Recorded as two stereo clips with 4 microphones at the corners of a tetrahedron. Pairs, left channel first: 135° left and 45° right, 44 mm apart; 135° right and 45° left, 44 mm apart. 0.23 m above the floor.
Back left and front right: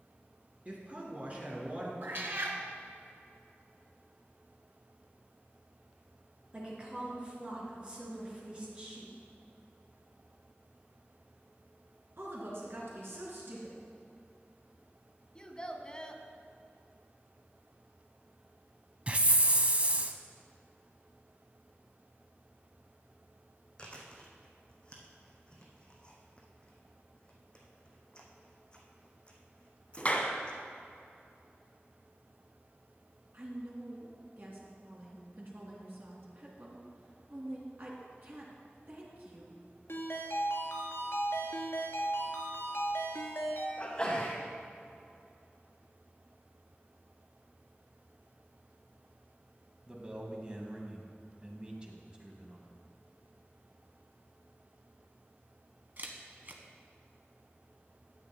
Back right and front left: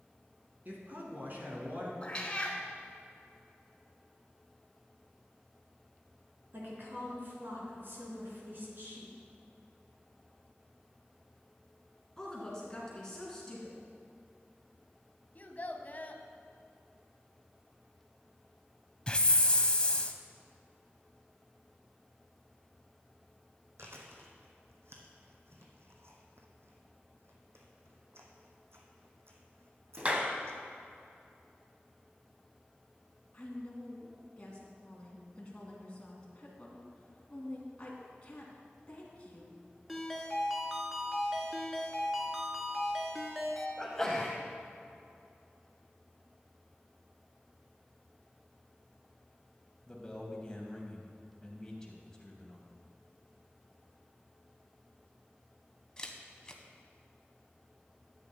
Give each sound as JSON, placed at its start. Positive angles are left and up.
{"t": 0.7, "sound": "a man speaking", "azimuth_deg": 5, "distance_m": 2.5}
{"t": 2.0, "sound": "a cat meowing", "azimuth_deg": -75, "distance_m": 1.3}
{"t": 6.5, "sound": "a woman speaking", "azimuth_deg": 15, "distance_m": 3.5}
{"t": 12.2, "sound": "a woman speaking", "azimuth_deg": -65, "distance_m": 2.5}
{"t": 15.3, "sound": "a child speaking", "azimuth_deg": -165, "distance_m": 0.9}
{"t": 19.1, "sound": "a hiss", "azimuth_deg": -85, "distance_m": 0.6}
{"t": 23.8, "sound": "chewing", "azimuth_deg": 65, "distance_m": 1.7}
{"t": 30.0, "sound": "a clap", "azimuth_deg": 95, "distance_m": 1.0}
{"t": 33.3, "sound": "a woman speaking", "azimuth_deg": -75, "distance_m": 2.5}
{"t": 39.9, "sound": "a ringtone", "azimuth_deg": 130, "distance_m": 1.4}
{"t": 43.8, "sound": "a sneeze", "azimuth_deg": 155, "distance_m": 1.4}
{"t": 49.9, "sound": "a man speaking", "azimuth_deg": -80, "distance_m": 1.5}
{"t": 56.0, "sound": "a camera shutter", "azimuth_deg": -70, "distance_m": 1.0}